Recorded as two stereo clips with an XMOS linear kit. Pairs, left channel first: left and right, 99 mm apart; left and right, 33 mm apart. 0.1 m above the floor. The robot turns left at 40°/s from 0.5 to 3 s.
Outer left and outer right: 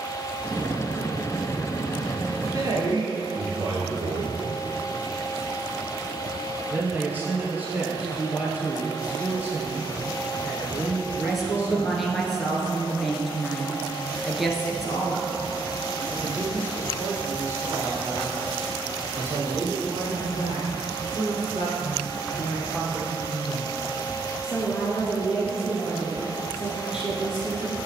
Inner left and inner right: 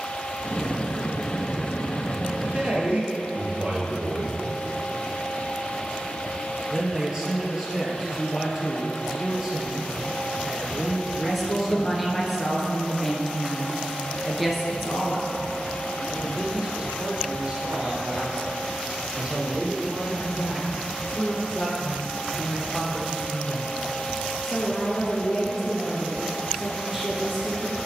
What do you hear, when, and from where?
2.5 s a man speaking: 35° right (ahead or behind), 2.5 m; by 4.4 s 45° right (ahead or behind), 2.5 m
6.7 s a man speaking: 20° right (ahead or behind), 2 m
11.2 s a woman speaking: centre (ahead or behind), 1.3 m
16.1 s a man speaking: 25° right (ahead or behind), 3 m
19.8 s a man speaking: 20° right (ahead or behind), 3 m
24.4 s a woman speaking: 10° right (ahead or behind), 1.4 m